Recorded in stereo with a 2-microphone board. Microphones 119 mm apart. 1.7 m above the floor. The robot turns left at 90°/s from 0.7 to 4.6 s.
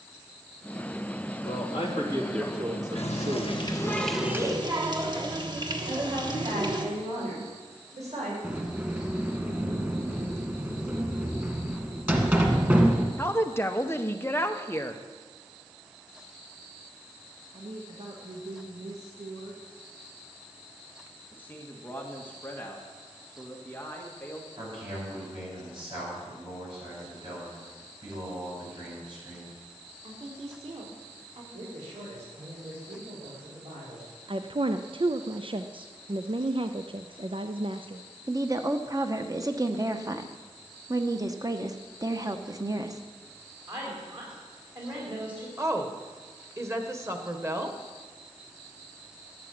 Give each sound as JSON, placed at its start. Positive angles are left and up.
{"t": 1.4, "sound": "a man speaking", "azimuth_deg": 95, "distance_m": 3.0}
{"t": 3.0, "sound": "a running tap", "azimuth_deg": 105, "distance_m": 1.4}
{"t": 5.8, "sound": "a woman speaking", "side_deg": -70, "distance_m": 7.5}
{"t": 8.4, "sound": "a sliding door", "side_deg": -15, "distance_m": 1.8}
{"t": 13.2, "sound": "a woman speaking", "side_deg": 20, "distance_m": 0.9}
{"t": 17.5, "sound": "a woman speaking", "side_deg": -65, "distance_m": 1.8}
{"t": 21.3, "sound": "a man speaking", "side_deg": 15, "distance_m": 1.8}
{"t": 24.6, "sound": "a man speaking", "side_deg": -45, "distance_m": 7.0}
{"t": 30.0, "sound": "a woman speaking", "side_deg": -55, "distance_m": 4.0}
{"t": 31.5, "sound": "a man speaking", "side_deg": -85, "distance_m": 5.0}
{"t": 34.3, "sound": "a woman speaking", "side_deg": -45, "distance_m": 0.5}
{"t": 38.3, "sound": "a woman speaking", "side_deg": -30, "distance_m": 0.9}
{"t": 43.7, "sound": "a woman speaking", "side_deg": -45, "distance_m": 4.0}
{"t": 45.6, "sound": "a woman speaking", "side_deg": -25, "distance_m": 1.4}